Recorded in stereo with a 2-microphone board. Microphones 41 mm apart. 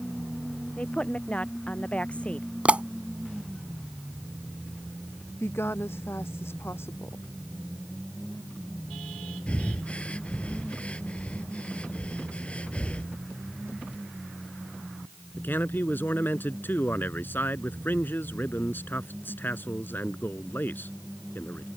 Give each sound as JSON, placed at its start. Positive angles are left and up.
{"t": 0.8, "sound": "a woman speaking", "side_deg": 30}
{"t": 2.6, "sound": "a pop", "side_deg": -35}
{"t": 5.4, "sound": "a woman speaking", "side_deg": 85}
{"t": 9.5, "sound": "breathing", "side_deg": 30}
{"t": 15.4, "sound": "a man speaking", "side_deg": 60}